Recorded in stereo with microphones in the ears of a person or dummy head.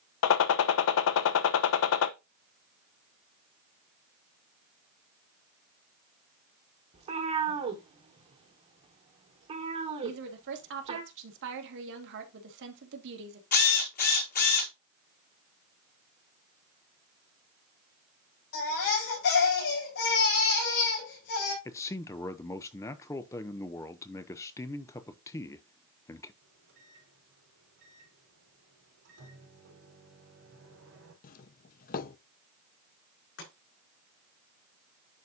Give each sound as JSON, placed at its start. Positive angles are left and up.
{"t": 0.2, "sound": "a gunshot", "side_deg": 75, "distance_m": 0.7}
{"t": 6.9, "sound": "a cat meowing", "side_deg": -20, "distance_m": 1.0}
{"t": 10.0, "sound": "a woman speaking", "side_deg": -70, "distance_m": 2.0}
{"t": 13.5, "sound": "a drill", "side_deg": 50, "distance_m": 1.4}
{"t": 18.5, "sound": "a baby crying", "side_deg": 75, "distance_m": 5.5}
{"t": 21.6, "sound": "a man speaking", "side_deg": 15, "distance_m": 0.7}
{"t": 26.4, "sound": "a microwave", "side_deg": -75, "distance_m": 4.0}
{"t": 31.2, "sound": "a doorbell", "side_deg": 35, "distance_m": 0.5}
{"t": 33.4, "sound": "chopping", "side_deg": 70, "distance_m": 5.5}